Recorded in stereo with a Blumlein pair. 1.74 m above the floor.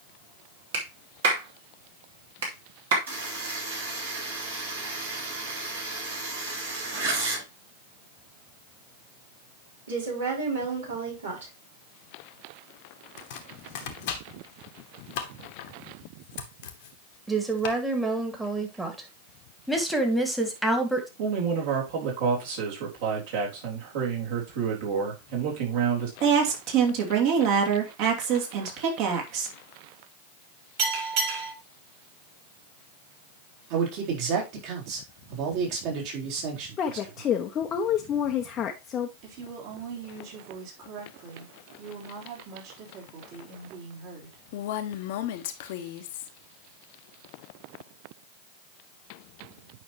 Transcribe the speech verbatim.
It is a rather melancholy thought. It is a rather melancholy thought. Mister and Missus Albert... Only one of our public offices, replied Jackson, hurrying her through a door and looking round as... They asked him to bring a ladder, axes, and pickaxe. I would keep exact accounts of all the expenditure you sanctioned. Frederick, too, who always wore his heart, so... If you will only use your voice correctly, you will not have much difficulty in being heard. One moment, please.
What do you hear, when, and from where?
0.7 s a clap: 60° right, 2.5 m
3.1 s a buzzer: 70° right, 6 m
9.9 s a woman speaking: 70° right, 5 m
13.2 s chopping: 50° left, 1.3 m
17.3 s a woman speaking: 10° right, 2 m
19.7 s a woman speaking: straight ahead, 1.8 m
21.2 s a man speaking: 55° right, 4 m
26.2 s a woman speaking: 45° right, 2.5 m
30.8 s a bell: 45° right, 5 m
33.7 s a man speaking: 50° right, 4 m
36.8 s a woman speaking: 30° left, 0.9 m
39.2 s a woman speaking: 45° right, 3.5 m
44.5 s a woman speaking: 50° left, 1.1 m